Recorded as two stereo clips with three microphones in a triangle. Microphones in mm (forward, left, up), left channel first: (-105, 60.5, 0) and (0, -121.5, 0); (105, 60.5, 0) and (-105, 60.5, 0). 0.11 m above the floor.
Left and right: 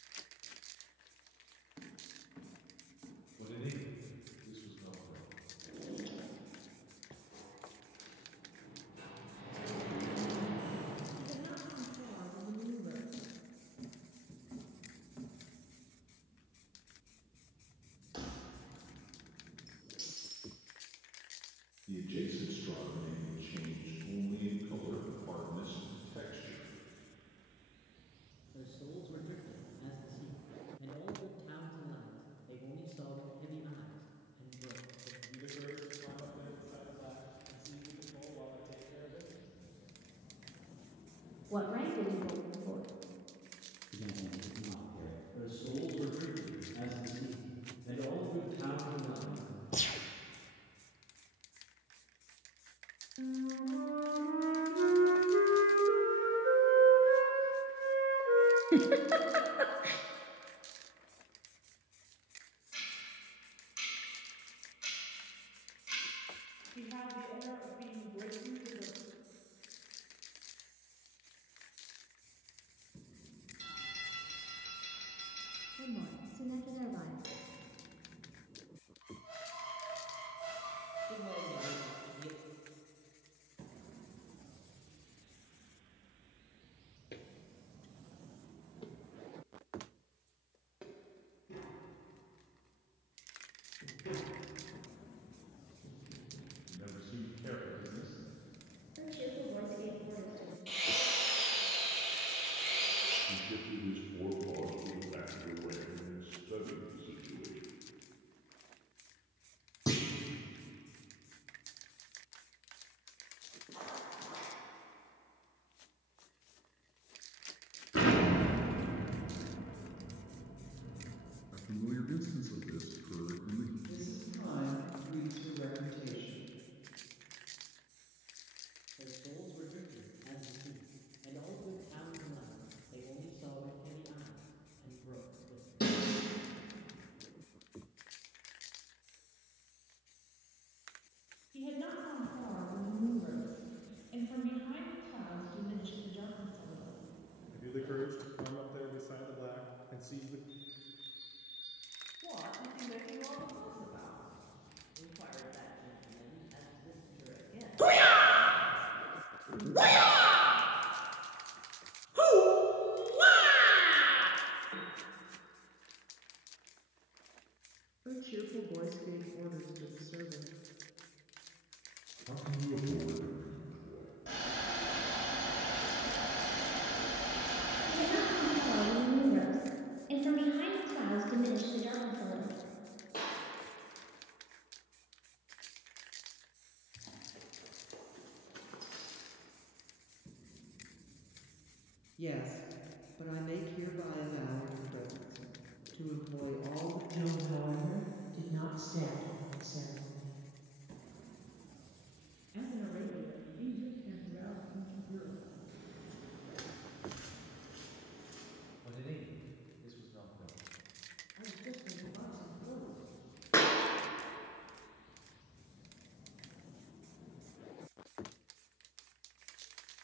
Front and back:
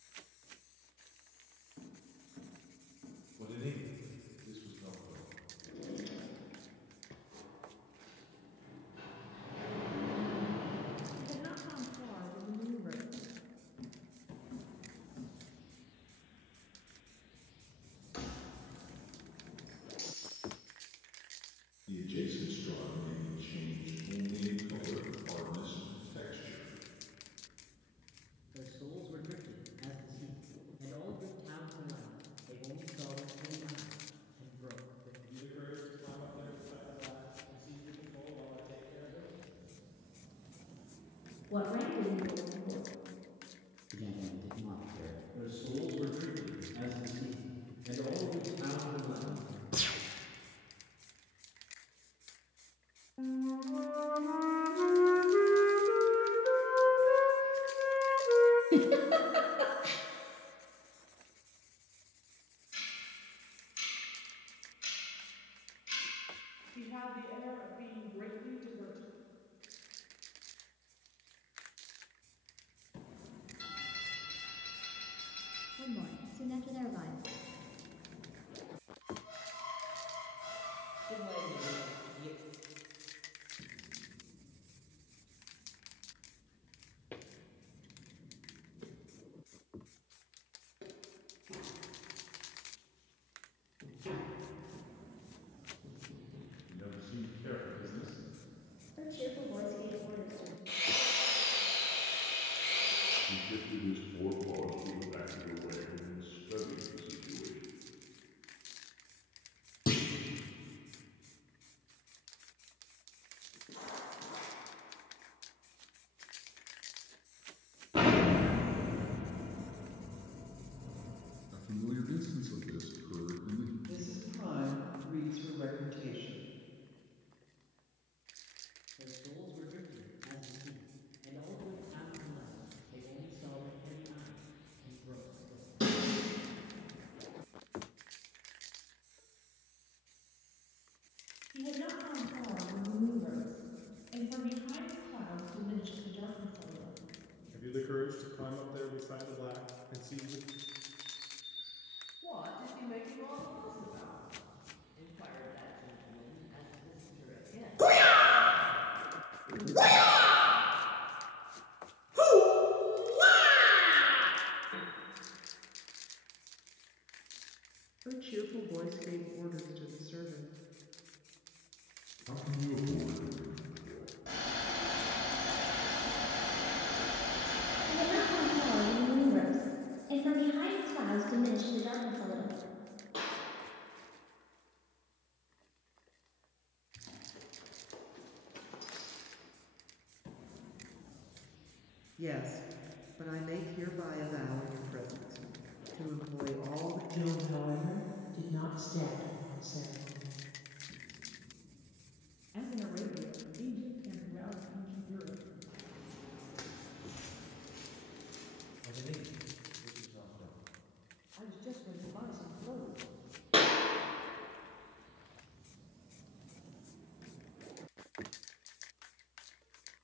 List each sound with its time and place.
1.8 s footsteps: 145° right, 2.5 m; by 3.2 s 165° right, 3.5 m
3.4 s a man speaking: 150° left, 3 m
5.6 s a drawer: 5° left, 1.0 m
7.3 s a sliding door: 170° left, 4.5 m
11.2 s a woman speaking: 65° right, 1.1 m
13.1 s footsteps: 25° right, 4 m; by 15.3 s 35° left, 3 m
18.1 s keys jangling: straight ahead, 1.5 m
21.9 s a man speaking: 20° left, 3.5 m
28.5 s a man speaking: 145° left, 1.5 m
35.2 s a man speaking: 45° left, 3 m
41.5 s a woman speaking: 25° left, 3.5 m
43.9 s a man speaking: 135° left, 1.5 m
45.3 s a man speaking: 165° left, 4.5 m
49.7 s a gunshot: 175° left, 0.6 m
53.2 s a flute: 85° right, 1.4 m
58.7 s a giggle: 135° right, 0.6 m
62.7 s ticking: 25° left, 4 m
66.8 s a woman speaking: 25° left, 2.5 m
73.6 s a bell: 75° right, 1.9 m
75.8 s a woman speaking: 90° right, 1.1 m
77.2 s dishes clattering: 130° left, 2.5 m
79.0 s a squeak: 25° left, 3 m
81.1 s a man speaking: 120° right, 2.5 m
87.1 s footsteps: 85° left, 0.8 m; by 91.0 s 145° right, 2 m
91.5 s tapping: 140° left, 2.5 m
96.7 s a man speaking: 5° left, 3 m
99.0 s a woman speaking: 75° right, 2.5 m
100.7 s a drill: 30° left, 2.5 m
103.3 s a man speaking: 15° right, 2.5 m
109.9 s a clunk: 50° left, 1.4 m
113.7 s writing: 25° left, 2.5 m
117.9 s an explosion: 115° left, 2 m
121.5 s a man speaking: straight behind, 1.1 m
123.9 s a woman speaking: 130° left, 3 m
129.0 s a man speaking: 175° right, 2.5 m
135.8 s breaking glass: 165° left, 2.5 m
141.5 s a woman speaking: 60° left, 3 m
147.5 s a man speaking: 60° left, 1.2 m
150.5 s a bird: 85° left, 1.6 m
152.2 s a woman speaking: 20° left, 2 m
157.8 s a shout: 125° right, 1.2 m
164.7 s a piano: 5° left, 2.5 m
168.1 s a woman speaking: 105° right, 1.3 m
172.3 s a man speaking: 20° right, 1.9 m
174.3 s boiling: 150° left, 3.5 m
177.9 s a woman speaking: 110° right, 2.5 m
183.1 s a clap: 165° left, 3 m
186.9 s running footsteps: 5° left, 3 m; by 189.5 s 90° right, 2.5 m
192.2 s a woman speaking: 120° left, 1.2 m
197.1 s a woman speaking: 25° right, 3.5 m
202.5 s a woman speaking: 95° right, 2.5 m
205.7 s footsteps: 105° right, 1.7 m; by 208.7 s 35° right, 2.5 m
208.8 s a man speaking: 50° left, 3.5 m
211.4 s a man speaking: 110° left, 2 m
213.5 s a clap: 175° right, 1.2 m